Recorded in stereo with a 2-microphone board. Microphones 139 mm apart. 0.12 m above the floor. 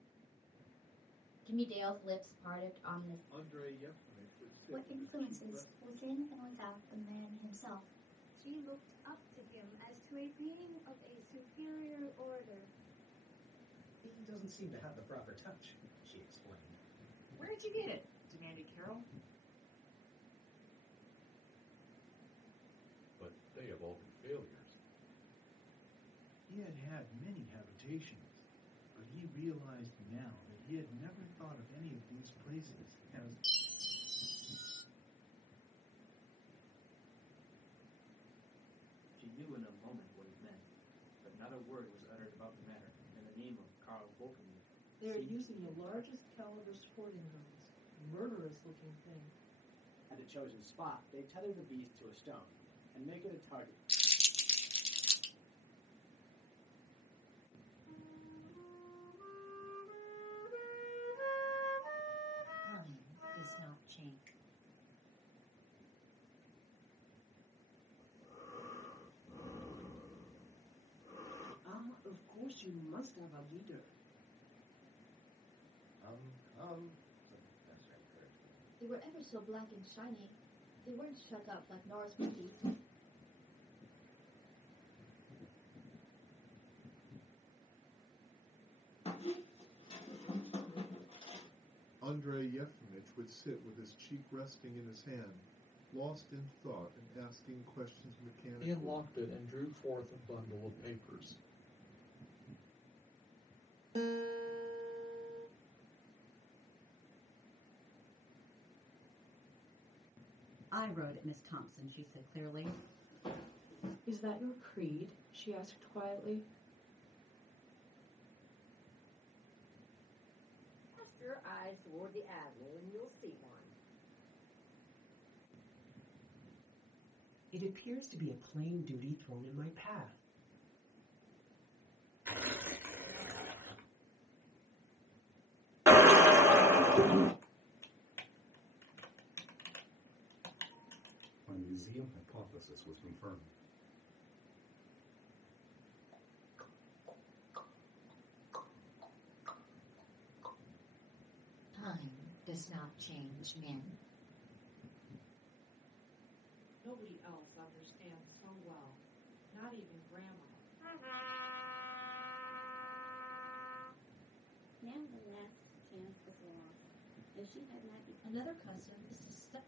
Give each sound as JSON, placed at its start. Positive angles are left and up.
{"t": 1.4, "sound": "a woman speaking", "side_deg": 35, "distance_m": 1.6}
{"t": 3.3, "sound": "a man speaking", "side_deg": 10, "distance_m": 1.7}
{"t": 4.7, "sound": "a woman speaking", "side_deg": -15, "distance_m": 1.4}
{"t": 8.4, "sound": "a woman speaking", "side_deg": -20, "distance_m": 1.1}
{"t": 14.0, "sound": "a man speaking", "side_deg": 30, "distance_m": 1.5}
{"t": 17.4, "sound": "a woman speaking", "side_deg": 25, "distance_m": 1.1}
{"t": 23.2, "sound": "a man speaking", "side_deg": 10, "distance_m": 1.8}
{"t": 26.5, "sound": "a man speaking", "side_deg": 10, "distance_m": 1.2}
{"t": 33.4, "sound": "a chime", "side_deg": 35, "distance_m": 0.7}
{"t": 39.2, "sound": "a man speaking", "side_deg": 20, "distance_m": 1.2}
{"t": 45.0, "sound": "a woman speaking", "side_deg": 30, "distance_m": 1.6}
{"t": 50.1, "sound": "a man speaking", "side_deg": -25, "distance_m": 1.9}
{"t": 53.9, "sound": "crumpling", "side_deg": 45, "distance_m": 0.6}
{"t": 57.9, "sound": "a flute", "side_deg": 25, "distance_m": 2.0}
{"t": 62.6, "sound": "a woman speaking", "side_deg": 25, "distance_m": 1.4}
{"t": 64.3, "sound": "a finger snap", "side_deg": -5, "distance_m": 1.8}
{"t": 68.0, "sound": "breathing", "side_deg": 25, "distance_m": 0.9}
{"t": 71.6, "sound": "a woman speaking", "side_deg": 10, "distance_m": 1.4}
{"t": 76.0, "sound": "a man speaking", "side_deg": -10, "distance_m": 1.7}
{"t": 78.8, "sound": "a woman speaking", "side_deg": -5, "distance_m": 1.5}
{"t": 82.2, "sound": "a whoosh", "side_deg": 45, "distance_m": 1.0}
{"t": 89.0, "sound": "a squeak", "side_deg": 45, "distance_m": 0.6}
{"t": 92.0, "sound": "a man speaking", "side_deg": -30, "distance_m": 1.2}
{"t": 98.6, "sound": "a woman speaking", "side_deg": 5, "distance_m": 2.0}
{"t": 104.0, "sound": "a guitar", "side_deg": -45, "distance_m": 0.6}
{"t": 110.7, "sound": "a woman speaking", "side_deg": -25, "distance_m": 1.2}
{"t": 112.6, "sound": "footsteps", "side_deg": 25, "distance_m": 1.2}
{"t": 114.1, "sound": "a woman speaking", "side_deg": 0, "distance_m": 1.2}
{"t": 120.9, "sound": "a woman speaking", "side_deg": 10, "distance_m": 1.7}
{"t": 127.5, "sound": "a woman speaking", "side_deg": -15, "distance_m": 1.2}
{"t": 132.2, "sound": "tearing paper", "side_deg": -15, "distance_m": 0.5}
{"t": 135.9, "sound": "a drill", "side_deg": -20, "distance_m": 0.6}
{"t": 137.4, "sound": "typing on a keyboard", "side_deg": 20, "distance_m": 0.6}
{"t": 141.5, "sound": "a man speaking", "side_deg": -20, "distance_m": 1.0}
{"t": 146.1, "sound": "ticking", "side_deg": -5, "distance_m": 1.7}
{"t": 151.7, "sound": "a woman speaking", "side_deg": 25, "distance_m": 2.0}
{"t": 156.8, "sound": "a woman speaking", "side_deg": -10, "distance_m": 2.5}
{"t": 160.8, "sound": "a trumpet", "side_deg": 15, "distance_m": 0.7}
{"t": 164.8, "sound": "a woman speaking", "side_deg": -10, "distance_m": 2.0}
{"t": 168.2, "sound": "a woman speaking", "side_deg": 35, "distance_m": 1.7}